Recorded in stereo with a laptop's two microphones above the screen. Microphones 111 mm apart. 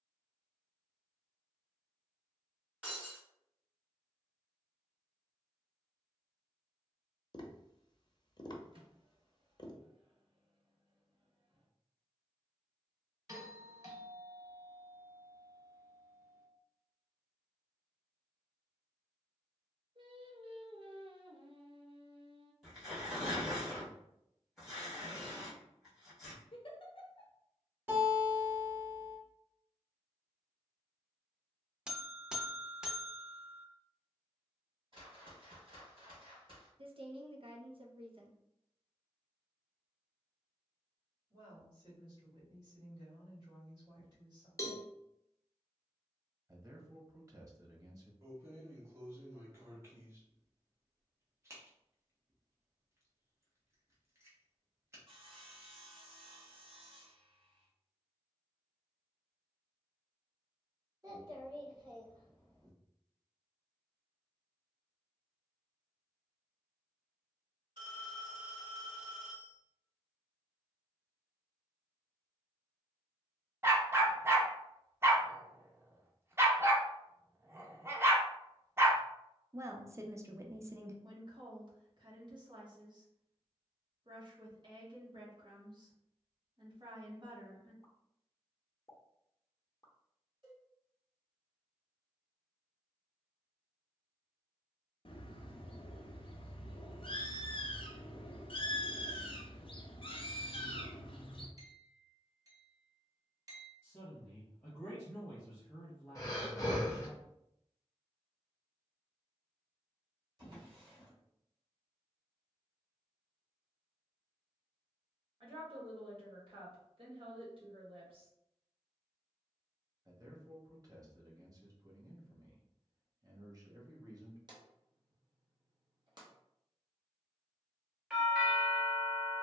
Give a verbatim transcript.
Disdaining the guidance of reason. "Well," said Mister Whitney, sitting down and drawing his wife to his side. I therefore protested against his opening and closing my car keys. The dirty pig. "Well," said Mister Whitney, sitting down. "When cold, cut into slices, brush with egg and breadcrumbs, and fry in butter and Suddenly, a great noise was heard of laughter and shouting. I dropped a little into her cup, then held it to her lips. I therefore protested against his putting in for me, and urged every reason.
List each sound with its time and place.
2.8 s breaking glass: 10° right (ahead or behind), 1.9 m
7.3 s tapping: 40° left (ahead or behind), 0.7 m
8.7 s a microwave: 50° right (ahead or behind), 0.9 m
13.3 s a doorbell: 35° right (ahead or behind), 1.3 m
19.9 s singing: 55° right (ahead or behind), 0.6 m
22.6 s tearing paper: centre (ahead or behind), 1.4 m
26.5 s a giggle: 50° left (ahead or behind), 0.6 m
27.9 s a guitar: 15° right (ahead or behind), 1.9 m
31.9 s a buzzer: 10° right (ahead or behind), 0.6 m
34.9 s a whoosh: 50° right (ahead or behind), 1.6 m
36.8 s a woman speaking: 55° right (ahead or behind), 0.6 m
41.3 s a woman speaking: 40° right (ahead or behind), 2.0 m
44.6 s a cowbell: 25° left (ahead or behind), 0.5 m
46.5 s a man speaking: 30° right (ahead or behind), 1.2 m
48.2 s keys jangling: 25° right (ahead or behind), 0.7 m
55.1 s sawing: 50° right (ahead or behind), 1.0 m
61.0 s a child speaking: 35° right (ahead or behind), 1.4 m
67.8 s a phone ringing: 45° right (ahead or behind), 1.8 m
73.6 s a dog barking: 20° right (ahead or behind), 0.6 m
79.5 s a woman speaking: 25° right (ahead or behind), 0.6 m
81.0 s a woman speaking: 45° right (ahead or behind), 0.9 m
87.8 s a pop: 30° left (ahead or behind), 0.7 m
90.4 s a cowbell: 45° right (ahead or behind), 1.8 m
95.0 s a bird: 50° left (ahead or behind), 0.5 m
101.6 s a clink: 30° right (ahead or behind), 0.8 m
103.8 s a man speaking: 15° left (ahead or behind), 1.0 m
106.2 s breathing: 30° left (ahead or behind), 0.9 m
110.4 s a drawer: 40° right (ahead or behind), 1.8 m
115.4 s a woman speaking: 55° right (ahead or behind), 1.3 m
120.0 s a man speaking: 35° right (ahead or behind), 0.9 m
124.5 s a drawer: 40° right (ahead or behind), 0.7 m
128.1 s a doorbell: 5° right (ahead or behind), 0.6 m